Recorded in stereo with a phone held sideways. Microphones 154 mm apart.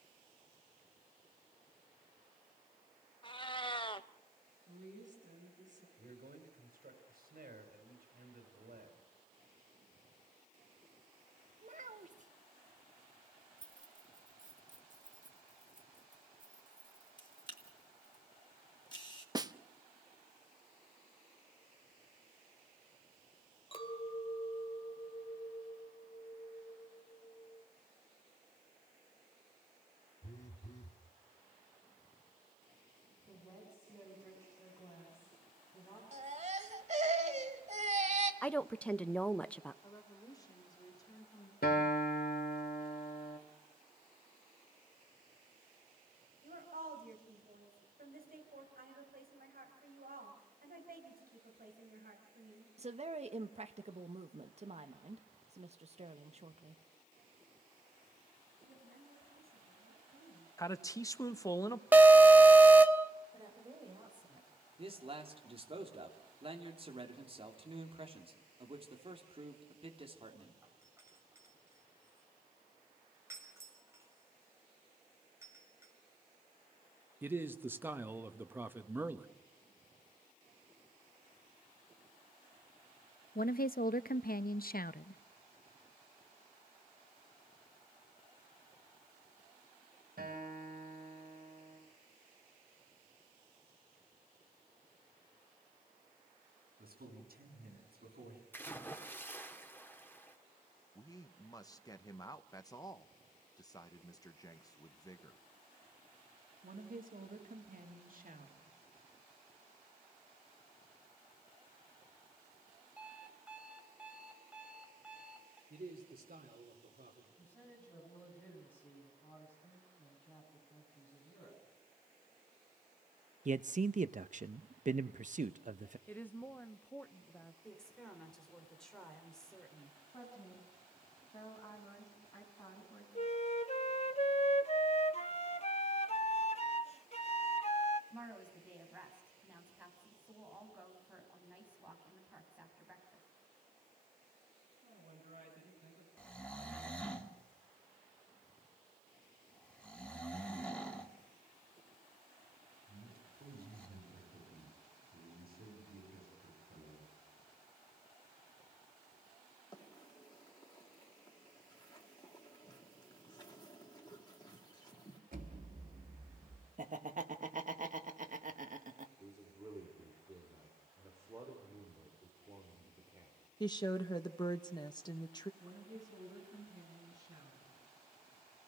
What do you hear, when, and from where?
3.2 s a cat meowing: 35° left (ahead or behind), 0.8 m
4.7 s a woman speaking: 55° right (ahead or behind), 7 m
6.0 s a man speaking: 70° right (ahead or behind), 3.5 m
11.6 s a child speaking: 50° right (ahead or behind), 1.4 m
13.6 s keys jangling: 55° right (ahead or behind), 1.8 m
17.2 s a camera shutter: 30° left (ahead or behind), 2 m
19.4 s a snare drum: 25° right (ahead or behind), 0.8 m
23.7 s a clink: 35° left (ahead or behind), 2.5 m
30.2 s a phone buzzing: 50° left (ahead or behind), 1.5 m
33.3 s a woman speaking: 15° left (ahead or behind), 7.5 m
36.1 s a baby crying: 50° right (ahead or behind), 1.5 m
38.4 s a woman speaking: 5° left (ahead or behind), 0.6 m
39.8 s a woman speaking: 25° left (ahead or behind), 3.5 m
41.6 s a guitar: 85° left, 2 m
46.4 s a woman speaking: 70° right (ahead or behind), 5.5 m
52.8 s a woman speaking: 45° right (ahead or behind), 1.0 m
58.6 s a woman speaking: 85° right, 5 m
60.6 s a man speaking: 20° left (ahead or behind), 0.9 m
61.9 s an alarm: 10° right (ahead or behind), 1.0 m
63.3 s a woman speaking: 25° right (ahead or behind), 5.5 m
64.8 s a man speaking: 40° right (ahead or behind), 3 m
70.6 s a doorbell: 15° right (ahead or behind), 5.5 m
77.2 s a man speaking: 15° right (ahead or behind), 1.0 m
83.3 s a woman speaking: 70° left (ahead or behind), 0.6 m
90.2 s a guitar: 80° right, 4 m
96.8 s a man speaking: 80° right, 7 m
98.5 s a splash: 15° left (ahead or behind), 1.4 m
101.0 s a man speaking: 25° left (ahead or behind), 0.9 m
106.6 s a woman speaking: 65° right (ahead or behind), 2.5 m
113.0 s an alarm clock: 10° right (ahead or behind), 3 m
115.7 s a man speaking: 75° right (ahead or behind), 3.5 m
117.4 s a man speaking: 10° left (ahead or behind), 10 m
123.5 s a man speaking: 55° right (ahead or behind), 0.6 m
126.1 s a woman speaking: 10° left (ahead or behind), 0.8 m
127.6 s a woman speaking: 5° left (ahead or behind), 4 m
130.1 s a woman speaking: 25° left (ahead or behind), 8 m
133.2 s a flute: 45° left (ahead or behind), 0.7 m
138.1 s a woman speaking: 10° right (ahead or behind), 5.5 m
144.8 s a man speaking: 50° right (ahead or behind), 9.5 m
146.2 s snoring: 5° left (ahead or behind), 2 m
152.9 s a man speaking: 80° right, 7.5 m
159.7 s a bird: 25° left (ahead or behind), 2.5 m
165.3 s an explosion: 65° right (ahead or behind), 2.5 m
166.8 s laughter: 60° right (ahead or behind), 1.5 m
169.2 s a man speaking: 20° right (ahead or behind), 4 m
173.6 s a woman speaking: 25° left (ahead or behind), 0.8 m
175.6 s a woman speaking: 25° right (ahead or behind), 9.5 m